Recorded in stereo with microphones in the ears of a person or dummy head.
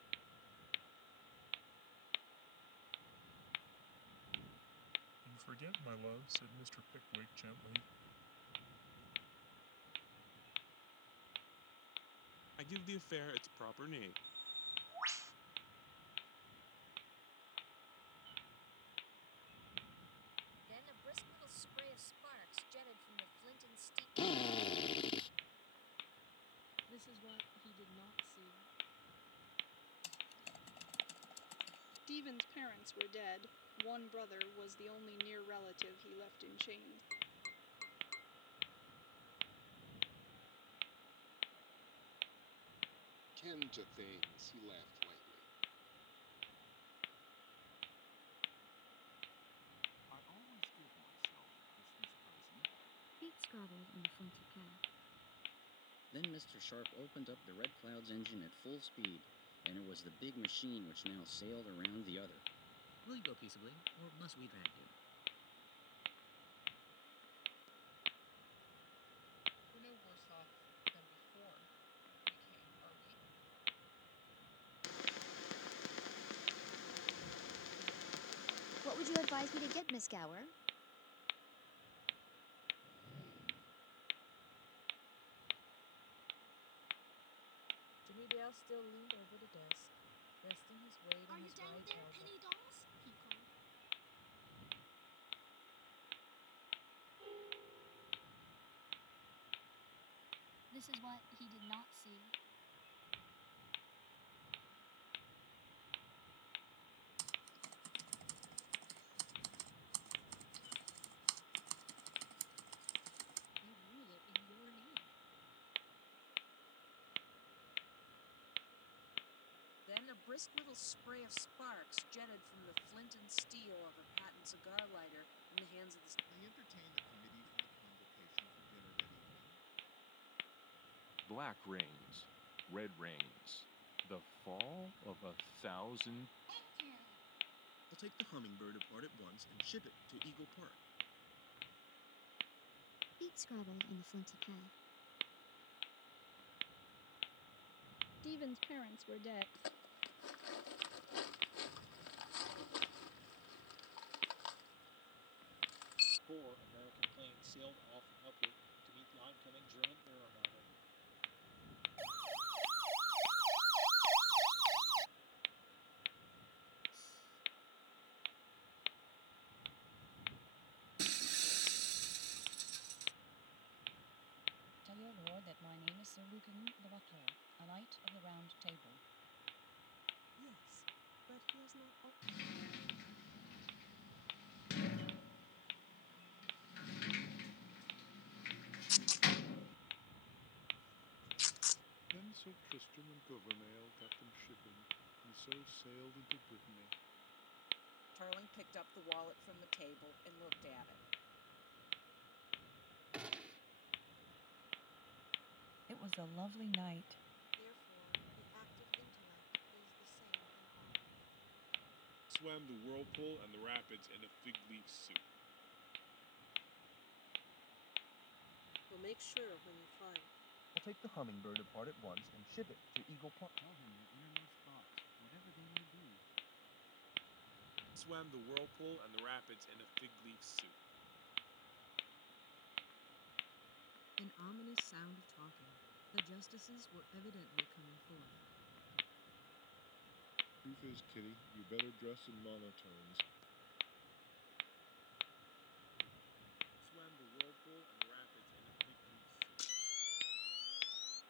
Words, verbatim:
You forget, my love, said Mister Pickwick gently. I give the affair its proper name. Then a brisk little spray of sparks jetted from the flint and steel. This is what he did not see. Stephen's parents were dead. One brother was the only near relative he left in chains. Kin to things, he laughed lightly. I always give myself Christmas present. Pete scrabbled in the flinty pen. Then Mister Sharp opened up the Red Cloud's engine at full speed, and it was the big machine which now sailed around the other. Will you go peaceably, or must we drag you? We're no worse off than before we came, are we? What would you advise me to get, Miss Gower? Jimmy Dale still leaned over the desk, resting his weight on his right elbow. Are you down there, Penny Dolls? He called. This is what he did not see. A brisk little spray of sparks jetted from the flint and steel of a patent cigar lighter in the hands of the... I entertained the committee from the convocation for dinner that evening. Black rains, red rains, the fall of a thousand... I'll take the Hummingbird apart at once and ship it to Eagle Park. Pete scrabbled in the flinty pen. Stephen's parents were dead. Four American planes sailed off and upward to meet the oncoming German air armada. Tell your lord that my name is Sir Lucan de Watteau, a knight of the Round Table. Yes, but he is not open. Sir Tristram and Gouvernail got them shipping, and so sailed into Brittany. Tarling picked up the wallet from the table and looked at it. It was a lovely night. Therefore, the active intellect is the same in all. Swam the whirlpool and the rapids in a fig leaf suit. We'll make sure when you find it. I'll take the Hummingbird apart at once and ship it to Eagle Park. Tell him your innermost thoughts, whatever they may be. Swam the whirlpool and the rapids in a fig leaf suit. An ominous sound of talking. The justices were evidently coming forward. Truth is, Kitty, you better dress in monotones. Swam the whirlpool and the rapids in a fig leaf suit.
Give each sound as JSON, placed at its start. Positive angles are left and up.
{"t": 5.2, "sound": "a man speaking", "side_deg": -70}
{"t": 12.6, "sound": "a man speaking", "side_deg": 70}
{"t": 14.2, "sound": "a bird", "side_deg": -10}
{"t": 20.7, "sound": "a woman speaking", "side_deg": -70}
{"t": 24.2, "sound": "a drill", "side_deg": 30}
{"t": 26.9, "sound": "a woman speaking", "side_deg": 20}
{"t": 30.0, "sound": "typing on a keyboard", "side_deg": 35}
{"t": 32.1, "sound": "a woman speaking", "side_deg": 40}
{"t": 37.1, "sound": "tapping", "side_deg": 15}
{"t": 43.4, "sound": "a man speaking", "side_deg": -35}
{"t": 50.1, "sound": "a man speaking", "side_deg": 35}
{"t": 53.2, "sound": "a woman speaking", "side_deg": 10}
{"t": 56.1, "sound": "a man speaking", "side_deg": 20}
{"t": 63.0, "sound": "a man speaking", "side_deg": 60}
{"t": 69.7, "sound": "a woman speaking", "side_deg": 45}
{"t": 74.8, "sound": "a pop", "side_deg": 60}
{"t": 78.8, "sound": "a woman speaking", "side_deg": 20}
{"t": 82.8, "sound": "a whoosh", "side_deg": 20}
{"t": 88.1, "sound": "a woman speaking", "side_deg": 70}
{"t": 91.3, "sound": "a woman speaking", "side_deg": -60}
{"t": 97.2, "sound": "a piano", "side_deg": -30}
{"t": 100.7, "sound": "a woman speaking", "side_deg": -20}
{"t": 107.2, "sound": "typing on a keyboard", "side_deg": -75}
{"t": 113.6, "sound": "a man speaking", "side_deg": 30}
{"t": 119.9, "sound": "a woman speaking", "side_deg": 85}
{"t": 126.2, "sound": "a man speaking", "side_deg": 60}
{"t": 131.2, "sound": "a man speaking", "side_deg": 10}
{"t": 136.5, "sound": "a child speaking", "side_deg": -55}
{"t": 137.9, "sound": "a man speaking", "side_deg": 75}
{"t": 143.2, "sound": "a woman speaking", "side_deg": 60}
{"t": 148.2, "sound": "a woman speaking", "side_deg": 40}
{"t": 149.6, "sound": "dishes clattering", "side_deg": 70}
{"t": 156.3, "sound": "a man speaking", "side_deg": -30}
{"t": 162.0, "sound": "a siren", "side_deg": -15}
{"t": 166.9, "sound": "a hiss", "side_deg": 20}
{"t": 171.0, "sound": "breaking glass", "side_deg": -85}
{"t": 174.8, "sound": "a woman speaking", "side_deg": -35}
{"t": 180.4, "sound": "a woman speaking", "side_deg": -65}
{"t": 182.2, "sound": "a sliding door", "side_deg": 55}
{"t": 188.9, "sound": "tearing paper", "side_deg": 80}
{"t": 192.1, "sound": "a man speaking", "side_deg": 10}
{"t": 198.2, "sound": "a woman speaking", "side_deg": 40}
{"t": 203.1, "sound": "a gunshot", "side_deg": -5}
{"t": 205.9, "sound": "a woman speaking", "side_deg": -10}
{"t": 207.6, "sound": "a woman speaking", "side_deg": 80}
{"t": 212.3, "sound": "a man speaking", "side_deg": -40}
{"t": 218.9, "sound": "a woman speaking", "side_deg": 50}
{"t": 220.8, "sound": "a man speaking", "side_deg": 20}
{"t": 223.6, "sound": "a man speaking", "side_deg": 50}
{"t": 228.0, "sound": "a man speaking", "side_deg": -65}
{"t": 234.2, "sound": "a woman speaking", "side_deg": 45}
{"t": 240.6, "sound": "a man speaking", "side_deg": 35}
{"t": 246.8, "sound": "a man speaking", "side_deg": 25}
{"t": 249.6, "sound": "a camera shutter", "side_deg": 35}